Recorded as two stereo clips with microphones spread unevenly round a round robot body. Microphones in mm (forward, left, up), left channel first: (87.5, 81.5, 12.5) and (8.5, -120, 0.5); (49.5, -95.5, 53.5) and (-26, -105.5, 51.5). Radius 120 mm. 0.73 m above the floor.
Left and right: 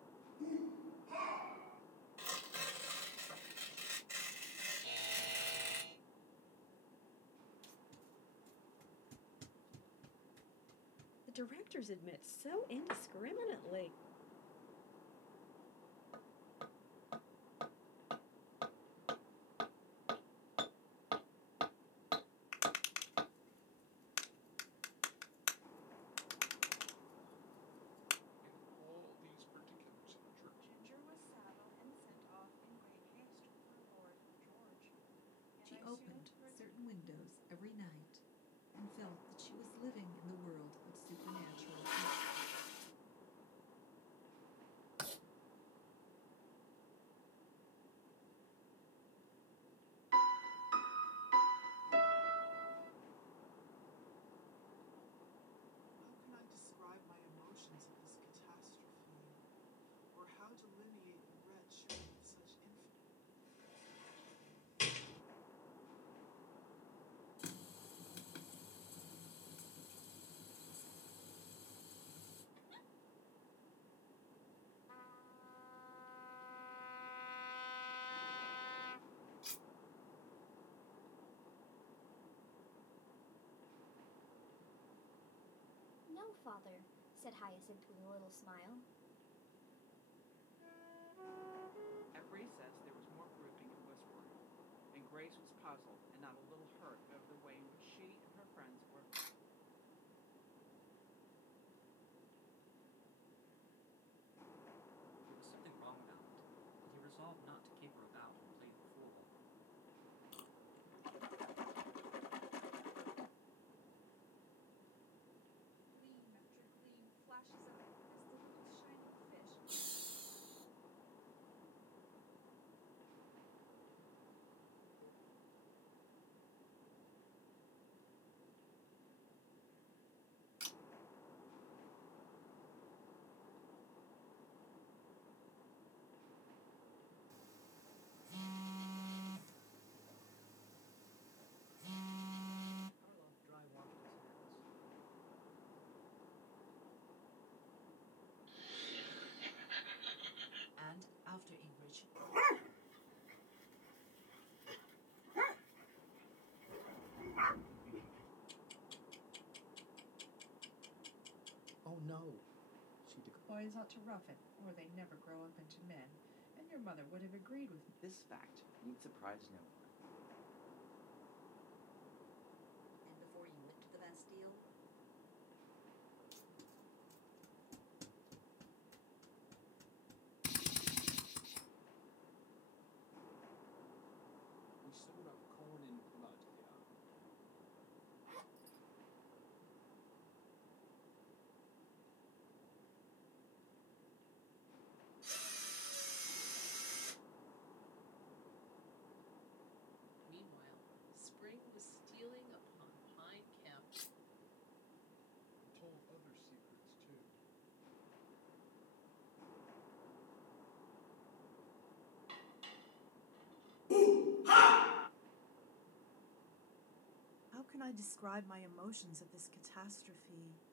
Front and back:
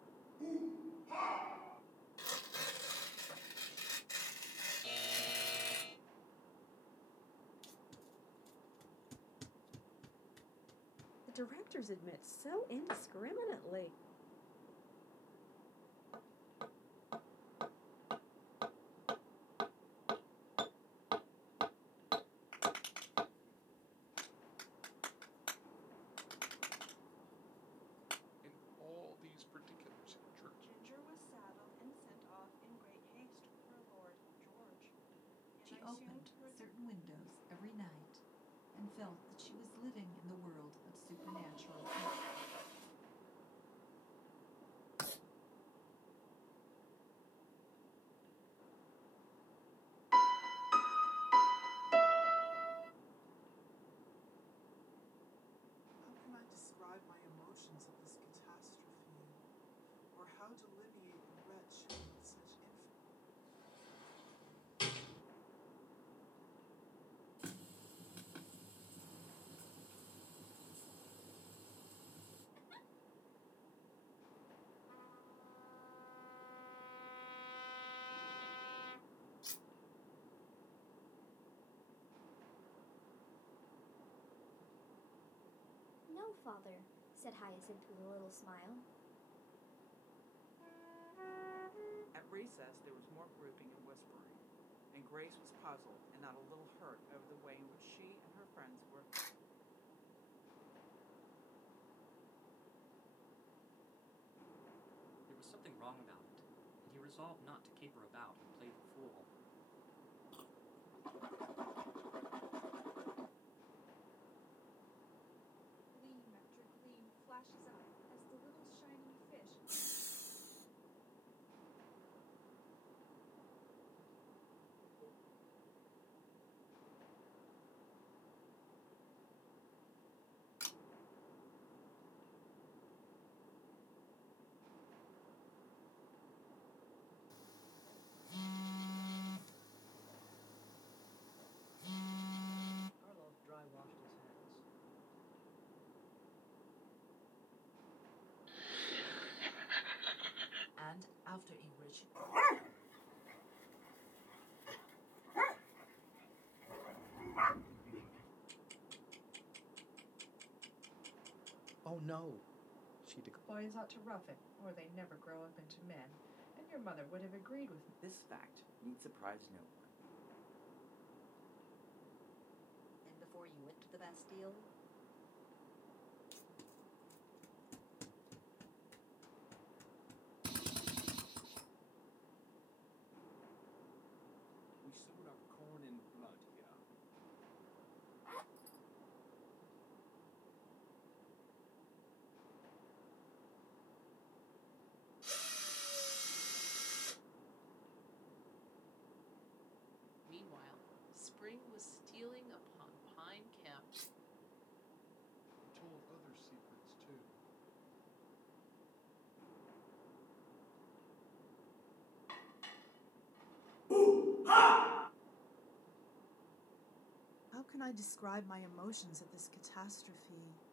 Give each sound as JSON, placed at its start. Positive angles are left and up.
{"t": 0.4, "sound": "a shout", "azimuth_deg": -65, "distance_m": 3.5}
{"t": 2.2, "sound": "tearing paper", "azimuth_deg": -35, "distance_m": 1.9}
{"t": 4.8, "sound": "a buzzer", "azimuth_deg": -80, "distance_m": 2.5}
{"t": 7.6, "sound": "tape being pulled", "azimuth_deg": -80, "distance_m": 2.5}
{"t": 11.3, "sound": "a woman speaking", "azimuth_deg": 25, "distance_m": 0.6}
{"t": 12.9, "sound": "a door slam", "azimuth_deg": -15, "distance_m": 1.3}
{"t": 16.1, "sound": "hammering", "azimuth_deg": 180, "distance_m": 0.8}
{"t": 22.5, "sound": "tapping", "azimuth_deg": 70, "distance_m": 0.9}
{"t": 28.4, "sound": "a man speaking", "azimuth_deg": -100, "distance_m": 1.2}
{"t": 30.6, "sound": "a woman speaking", "azimuth_deg": -70, "distance_m": 3.5}
{"t": 35.6, "sound": "a woman speaking", "azimuth_deg": 100, "distance_m": 1.3}
{"t": 41.1, "sound": "a toilet flushing", "azimuth_deg": 85, "distance_m": 0.6}
{"t": 45.0, "sound": "writing", "azimuth_deg": -50, "distance_m": 2.5}
{"t": 50.1, "sound": "a piano", "azimuth_deg": -80, "distance_m": 0.8}
{"t": 56.0, "sound": "a woman speaking", "azimuth_deg": -40, "distance_m": 2.5}
{"t": 61.9, "sound": "a rattle", "azimuth_deg": 10, "distance_m": 1.0}
{"t": 67.4, "sound": "a running tap", "azimuth_deg": 115, "distance_m": 0.9}
{"t": 72.5, "sound": "a giggle", "azimuth_deg": -55, "distance_m": 2.0}
{"t": 74.9, "sound": "a trumpet", "azimuth_deg": 0, "distance_m": 0.9}
{"t": 79.4, "sound": "cutlery clinking", "azimuth_deg": -25, "distance_m": 1.8}
{"t": 86.1, "sound": "a woman speaking", "azimuth_deg": 5, "distance_m": 1.2}
{"t": 90.6, "sound": "a flute", "azimuth_deg": -55, "distance_m": 2.0}
{"t": 92.1, "sound": "a woman speaking", "azimuth_deg": 175, "distance_m": 0.8}
{"t": 99.1, "sound": "a camera shutter", "azimuth_deg": -45, "distance_m": 2.5}
{"t": 105.3, "sound": "a man speaking", "azimuth_deg": -90, "distance_m": 1.8}
{"t": 110.3, "sound": "a whoosh", "azimuth_deg": 85, "distance_m": 1.1}
{"t": 115.9, "sound": "a woman speaking", "azimuth_deg": -65, "distance_m": 2.5}
{"t": 119.7, "sound": "laughter", "azimuth_deg": -50, "distance_m": 1.8}
{"t": 125.0, "sound": "a cowbell", "azimuth_deg": 55, "distance_m": 1.4}
{"t": 130.6, "sound": "a camera shutter", "azimuth_deg": -50, "distance_m": 3.5}
{"t": 137.3, "sound": "a phone buzzing", "azimuth_deg": -35, "distance_m": 0.5}
{"t": 143.0, "sound": "a man speaking", "azimuth_deg": -70, "distance_m": 2.0}
{"t": 148.5, "sound": "laughter", "azimuth_deg": -120, "distance_m": 0.7}
{"t": 150.8, "sound": "a woman speaking", "azimuth_deg": -55, "distance_m": 3.5}
{"t": 152.2, "sound": "a dog barking", "azimuth_deg": -55, "distance_m": 1.9}
{"t": 158.5, "sound": "ticking", "azimuth_deg": 140, "distance_m": 0.5}
{"t": 161.8, "sound": "a man speaking", "azimuth_deg": -110, "distance_m": 0.6}
{"t": 163.5, "sound": "a woman speaking", "azimuth_deg": -65, "distance_m": 3.0}
{"t": 168.0, "sound": "a man speaking", "azimuth_deg": 155, "distance_m": 0.8}
{"t": 173.1, "sound": "a woman speaking", "azimuth_deg": -70, "distance_m": 2.0}
{"t": 176.3, "sound": "tape being pulled", "azimuth_deg": -45, "distance_m": 1.4}
{"t": 180.4, "sound": "a drill", "azimuth_deg": 125, "distance_m": 0.6}
{"t": 184.8, "sound": "a man speaking", "azimuth_deg": 20, "distance_m": 1.0}
{"t": 188.2, "sound": "a zipper", "azimuth_deg": -60, "distance_m": 0.9}
{"t": 195.2, "sound": "a drill", "azimuth_deg": -70, "distance_m": 3.5}
{"t": 200.3, "sound": "a woman speaking", "azimuth_deg": -90, "distance_m": 1.6}
{"t": 203.9, "sound": "cutlery clinking", "azimuth_deg": 145, "distance_m": 0.7}
{"t": 205.6, "sound": "a man speaking", "azimuth_deg": -75, "distance_m": 2.5}
{"t": 212.3, "sound": "dishes clattering", "azimuth_deg": -50, "distance_m": 1.4}
{"t": 213.9, "sound": "a shout", "azimuth_deg": 55, "distance_m": 0.6}
{"t": 217.5, "sound": "a woman speaking", "azimuth_deg": -35, "distance_m": 0.8}